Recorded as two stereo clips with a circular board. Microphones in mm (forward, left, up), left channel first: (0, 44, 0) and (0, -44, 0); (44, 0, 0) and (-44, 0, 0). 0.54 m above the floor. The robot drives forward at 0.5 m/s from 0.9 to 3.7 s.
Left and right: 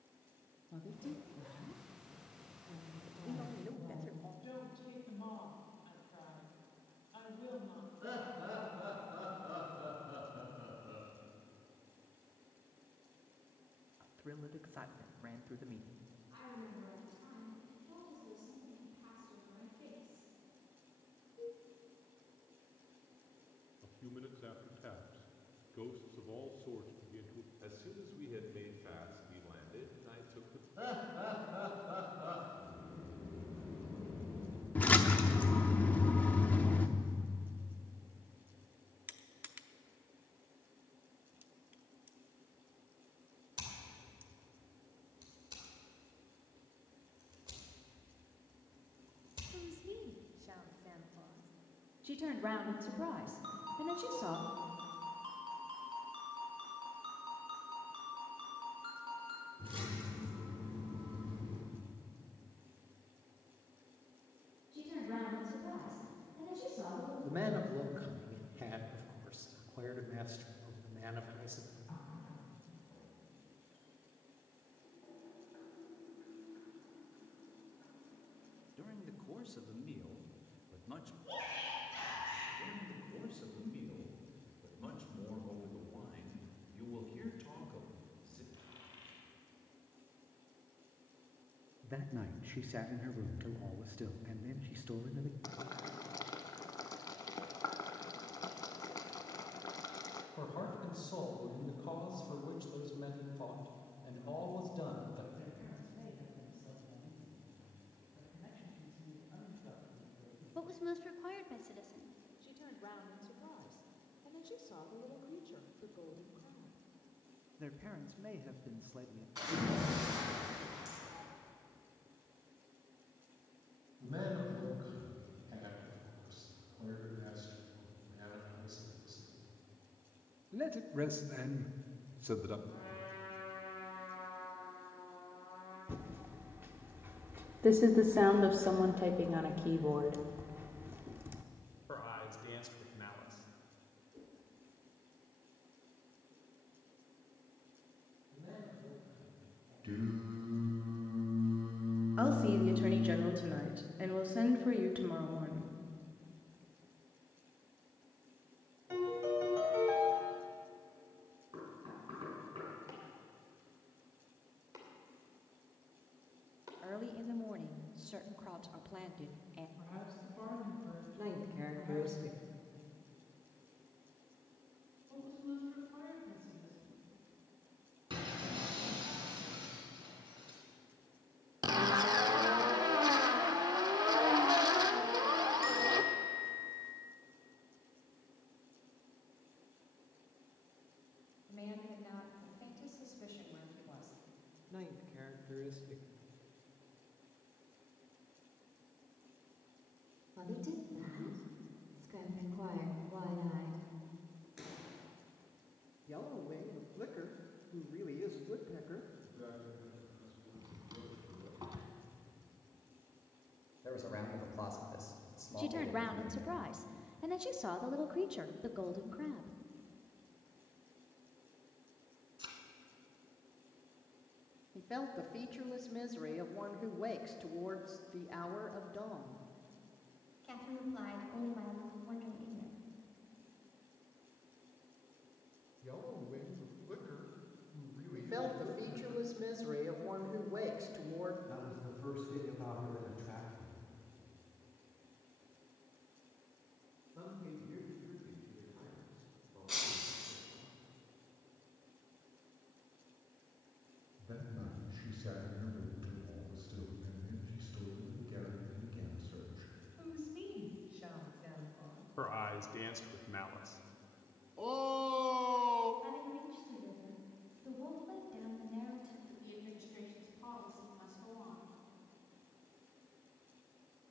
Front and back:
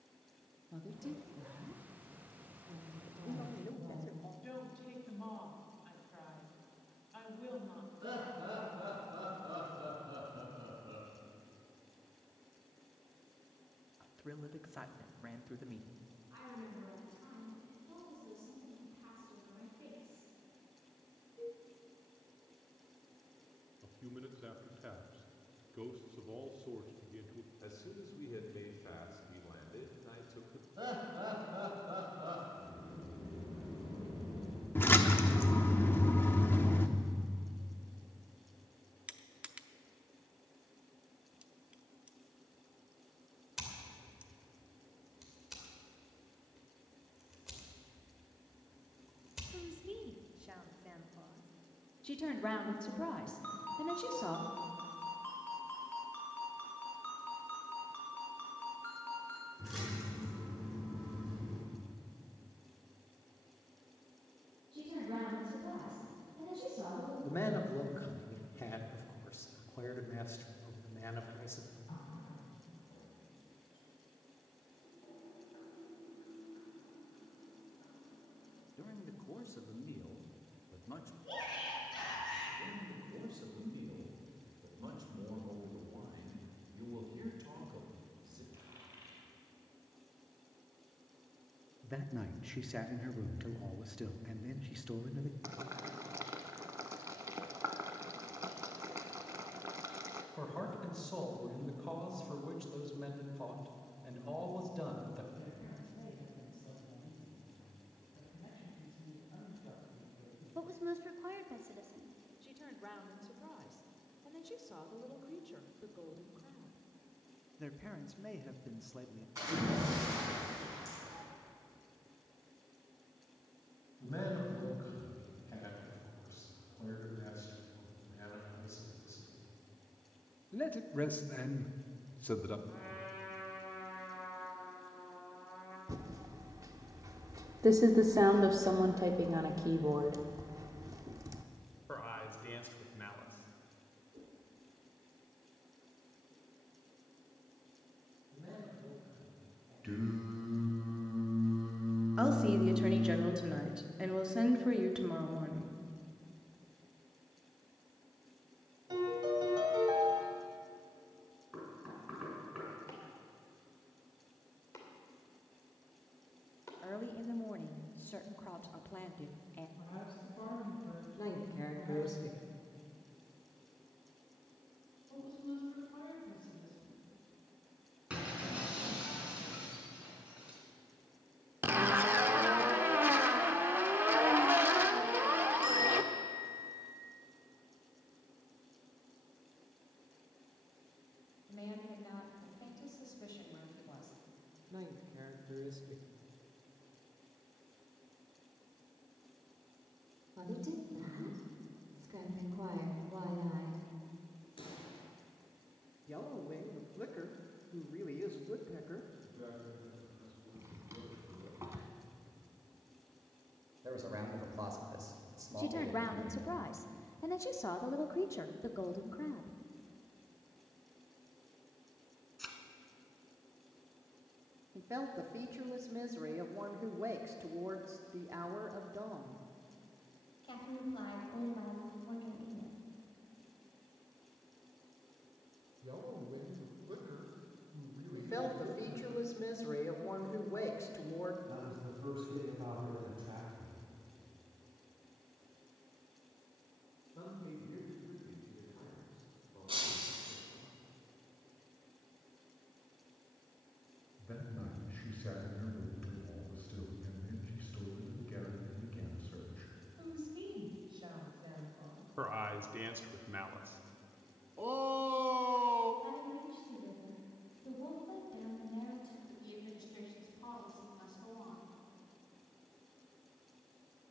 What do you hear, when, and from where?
0.7 s a woman speaking: 80° left, 0.8 m; by 4.1 s 170° left, 1.6 m
3.1 s a man speaking: 10° left, 1.1 m
4.4 s a woman speaking: 75° left, 3 m
8.0 s laughter: 140° right, 5.5 m
14.0 s a man speaking: 100° right, 0.6 m
16.3 s a woman speaking: 125° right, 5.5 m
21.4 s a cowbell: 55° left, 5 m
23.8 s a man speaking: 120° left, 0.7 m
27.6 s a man speaking: 35° right, 1.2 m
30.8 s laughter: 150° right, 3 m
32.6 s a sliding door: 20° left, 5 m
34.8 s a splash: 40° left, 0.7 m
39.1 s crushing: 125° right, 0.5 m
43.6 s scissors: 95° right, 2.5 m
49.5 s a woman speaking: 110° right, 0.8 m
52.0 s a woman speaking: 60° right, 1.2 m
53.4 s a ringtone: 70° right, 3.5 m
59.6 s a splash: 95° right, 5.5 m
64.7 s a woman speaking: 140° right, 5 m
67.2 s a man speaking: 40° right, 1.2 m
71.9 s a running tap: 20° left, 2.5 m
78.8 s a man speaking: 10° left, 0.9 m
81.2 s a shout: 30° left, 5 m
82.6 s a man speaking: 165° left, 2 m
88.5 s a dropped coin: 120° right, 3 m
91.8 s a man speaking: 100° right, 0.7 m
95.4 s boiling: 130° left, 0.7 m
100.3 s a man speaking: 85° left, 2 m
105.3 s a man speaking: 20° left, 3 m
110.5 s a woman speaking: 165° left, 0.8 m
112.4 s a woman speaking: 90° left, 1.2 m
117.6 s a man speaking: 90° right, 0.6 m
119.3 s a splash: 130° right, 6 m
124.0 s a man speaking: 55° right, 3.5 m
130.5 s a man speaking: 50° right, 0.7 m
132.7 s a trumpet: 70° left, 3.5 m
135.9 s typing on a keyboard: 145° right, 0.7 m
141.9 s a man speaking: 65° left, 1.5 m
144.1 s a whoosh: 160° right, 4 m
148.3 s a man speaking: 105° right, 4.5 m
149.8 s singing: 95° right, 2.5 m
152.2 s a woman speaking: 120° right, 1.0 m
158.9 s a piano: 150° right, 2.0 m
161.5 s knocking: 100° right, 6 m
162.9 s chopping: 50° right, 2.5 m
166.8 s a woman speaking: 20° right, 0.8 m
169.8 s a woman speaking: 10° left, 5 m
171.1 s a man speaking: 35° right, 1.1 m
175.1 s a woman speaking: 25° right, 4 m
178.1 s breaking glass: 105° right, 3 m
181.6 s a zipper: 120° right, 0.6 m
185.6 s a bell: 155° right, 3.5 m
191.5 s a woman speaking: 40° left, 2.5 m
194.7 s a man speaking: 165° right, 1.0 m
200.4 s a woman speaking: 140° right, 2 m
204.6 s a pop: 5° right, 2 m
206.1 s a man speaking: 55° left, 0.9 m
209.2 s a man speaking: 135° right, 5 m
210.6 s a drawer: 125° right, 1.1 m
213.8 s a man speaking: 135° left, 1.9 m
215.6 s a woman speaking: 15° right, 0.7 m
222.4 s a thud: 90° right, 1.3 m
224.8 s a woman speaking: 170° left, 0.7 m
230.4 s a woman speaking: 5° left, 2.5 m
235.8 s a man speaking: straight behind, 1.6 m
238.2 s a woman speaking: 50° right, 1.5 m
241.5 s a man speaking: 175° left, 2.5 m
247.2 s a man speaking: 20° right, 2 m
249.7 s breaking glass: 175° right, 2 m
254.2 s a man speaking: 70° right, 3 m
260.0 s a woman speaking: 165° right, 3 m
262.2 s a man speaking: 125° left, 0.9 m
264.6 s a shout: 160° right, 0.7 m
266.0 s a woman speaking: 10° right, 4 m
269.3 s a woman speaking: 35° left, 4 m